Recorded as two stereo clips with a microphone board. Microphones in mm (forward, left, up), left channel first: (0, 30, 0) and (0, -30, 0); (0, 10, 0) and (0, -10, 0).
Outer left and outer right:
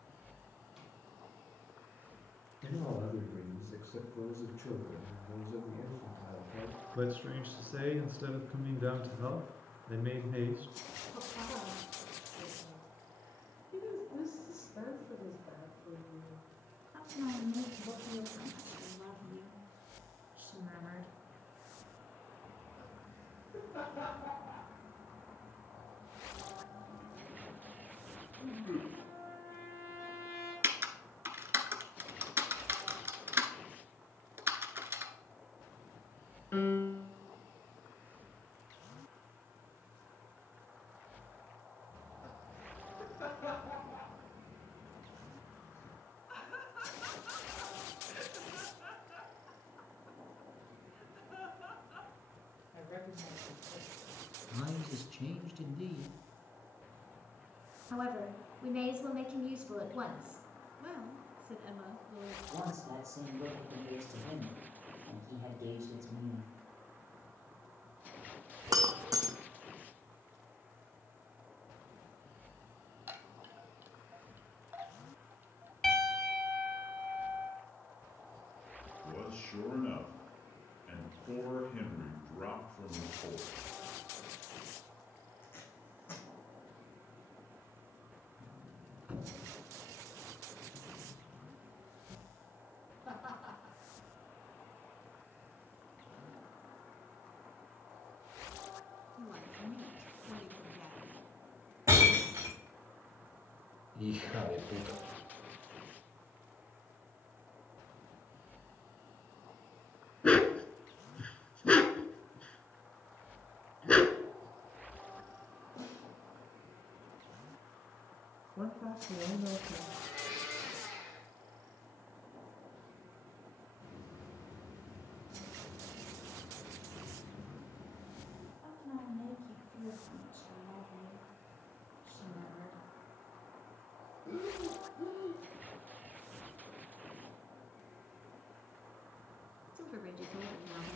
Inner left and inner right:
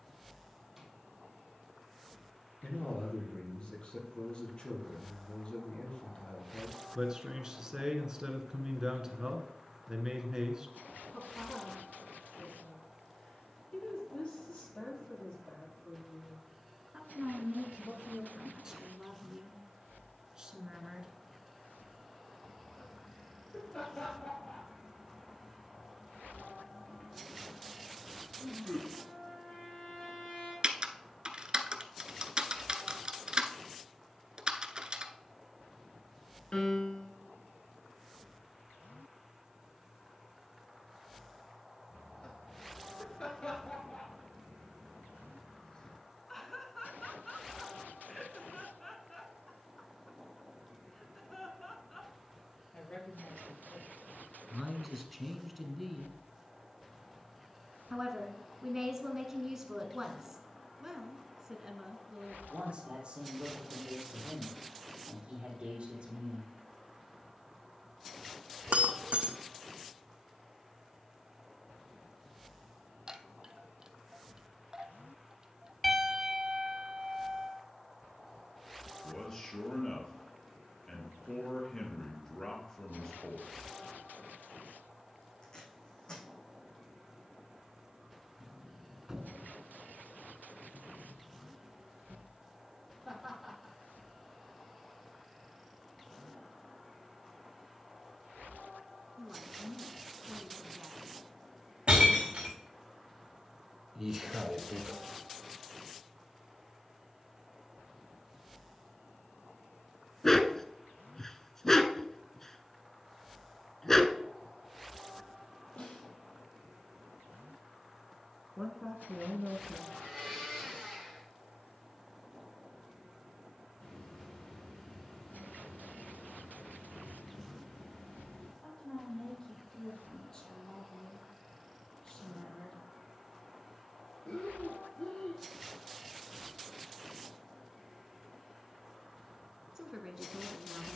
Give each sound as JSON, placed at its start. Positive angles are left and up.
{"t": 0.8, "sound": "tapping", "side_deg": -5, "distance_m": 4.5}
{"t": 2.6, "sound": "a man speaking", "side_deg": 50, "distance_m": 3.0}
{"t": 7.0, "sound": "a man speaking", "side_deg": -30, "distance_m": 1.4}
{"t": 11.1, "sound": "a woman speaking", "side_deg": 60, "distance_m": 3.0}
{"t": 16.9, "sound": "a woman speaking", "side_deg": -30, "distance_m": 1.6}
{"t": 22.4, "sound": "laughter", "side_deg": 45, "distance_m": 2.5}
{"t": 28.9, "sound": "a trumpet", "side_deg": 55, "distance_m": 4.0}
{"t": 30.6, "sound": "typing on a keyboard", "side_deg": -40, "distance_m": 0.8}
{"t": 36.5, "sound": "a piano", "side_deg": 45, "distance_m": 1.3}
{"t": 41.9, "sound": "laughter", "side_deg": 40, "distance_m": 2.0}
{"t": 46.3, "sound": "laughter", "side_deg": 10, "distance_m": 1.1}
{"t": 52.7, "sound": "a woman speaking", "side_deg": 65, "distance_m": 3.5}
{"t": 54.5, "sound": "a man speaking", "side_deg": 0, "distance_m": 1.4}
{"t": 57.9, "sound": "a woman speaking", "side_deg": -20, "distance_m": 1.4}
{"t": 60.8, "sound": "a woman speaking", "side_deg": -20, "distance_m": 1.2}
{"t": 62.5, "sound": "a man speaking", "side_deg": -60, "distance_m": 3.5}
{"t": 68.7, "sound": "breaking glass", "side_deg": -80, "distance_m": 0.8}
{"t": 73.1, "sound": "a chime", "side_deg": -30, "distance_m": 0.8}
{"t": 75.8, "sound": "a piano", "side_deg": 10, "distance_m": 3.5}
{"t": 78.9, "sound": "a man speaking", "side_deg": 20, "distance_m": 3.5}
{"t": 85.4, "sound": "tape being pulled", "side_deg": 35, "distance_m": 2.5}
{"t": 88.4, "sound": "a sliding door", "side_deg": -25, "distance_m": 1.0}
{"t": 93.0, "sound": "laughter", "side_deg": -5, "distance_m": 5.5}
{"t": 99.2, "sound": "a woman speaking", "side_deg": -10, "distance_m": 1.1}
{"t": 101.9, "sound": "breaking glass", "side_deg": -50, "distance_m": 4.5}
{"t": 104.0, "sound": "a man speaking", "side_deg": -20, "distance_m": 1.2}
{"t": 110.2, "sound": "a dog barking", "side_deg": 20, "distance_m": 0.7}
{"t": 115.8, "sound": "a snare drum", "side_deg": 65, "distance_m": 4.5}
{"t": 118.6, "sound": "a woman speaking", "side_deg": 5, "distance_m": 1.1}
{"t": 119.9, "sound": "a blender", "side_deg": 20, "distance_m": 4.5}
{"t": 123.8, "sound": "a hiss", "side_deg": 70, "distance_m": 5.0}
{"t": 128.6, "sound": "a woman speaking", "side_deg": 30, "distance_m": 4.0}
{"t": 134.2, "sound": "breathing", "side_deg": 55, "distance_m": 1.6}
{"t": 139.8, "sound": "a woman speaking", "side_deg": -20, "distance_m": 1.1}